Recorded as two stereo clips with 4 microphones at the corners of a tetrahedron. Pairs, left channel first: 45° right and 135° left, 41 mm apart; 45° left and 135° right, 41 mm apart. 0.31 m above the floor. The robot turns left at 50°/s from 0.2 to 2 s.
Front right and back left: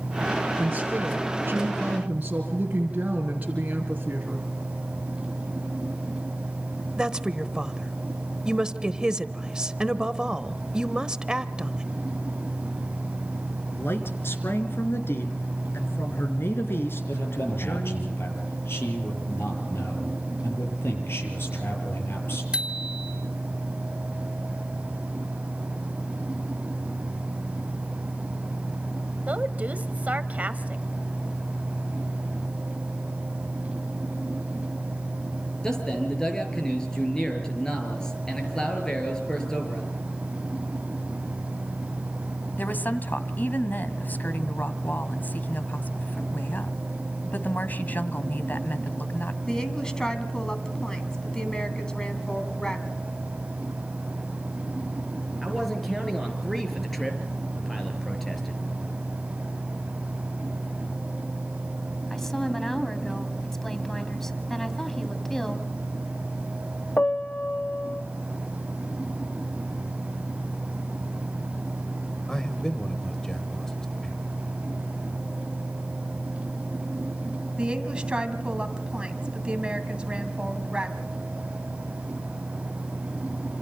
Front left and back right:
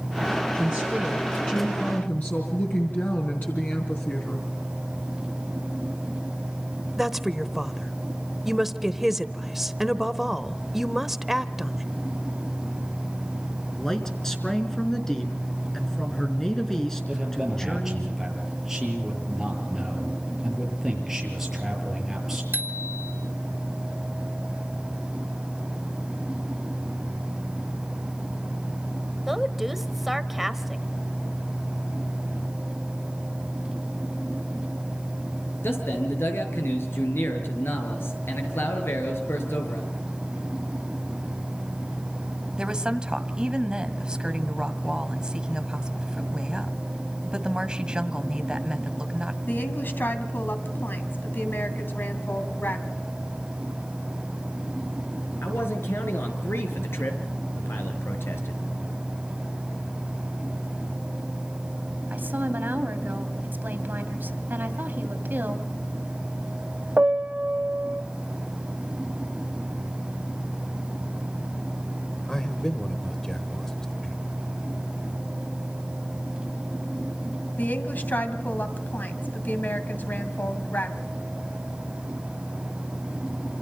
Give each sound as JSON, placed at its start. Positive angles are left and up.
{"t": 0.6, "sound": "a woman speaking", "azimuth_deg": 155, "distance_m": 3.5}
{"t": 7.0, "sound": "a woman speaking", "azimuth_deg": 160, "distance_m": 1.0}
{"t": 13.7, "sound": "a man speaking", "azimuth_deg": -35, "distance_m": 3.5}
{"t": 17.1, "sound": "a man speaking", "azimuth_deg": -55, "distance_m": 7.5}
{"t": 22.5, "sound": "a bicycle bell", "azimuth_deg": -155, "distance_m": 2.5}
{"t": 29.3, "sound": "a woman speaking", "azimuth_deg": 145, "distance_m": 1.3}
{"t": 35.6, "sound": "a man speaking", "azimuth_deg": 30, "distance_m": 6.0}
{"t": 42.6, "sound": "a woman speaking", "azimuth_deg": -70, "distance_m": 1.6}
{"t": 49.5, "sound": "a woman speaking", "azimuth_deg": 25, "distance_m": 2.5}
{"t": 55.4, "sound": "a man speaking", "azimuth_deg": 40, "distance_m": 4.0}
{"t": 62.1, "sound": "a woman speaking", "azimuth_deg": -125, "distance_m": 2.5}
{"t": 67.0, "sound": "a piano", "azimuth_deg": -85, "distance_m": 0.5}
{"t": 72.3, "sound": "a man speaking", "azimuth_deg": -5, "distance_m": 1.3}
{"t": 77.6, "sound": "a woman speaking", "azimuth_deg": 75, "distance_m": 2.5}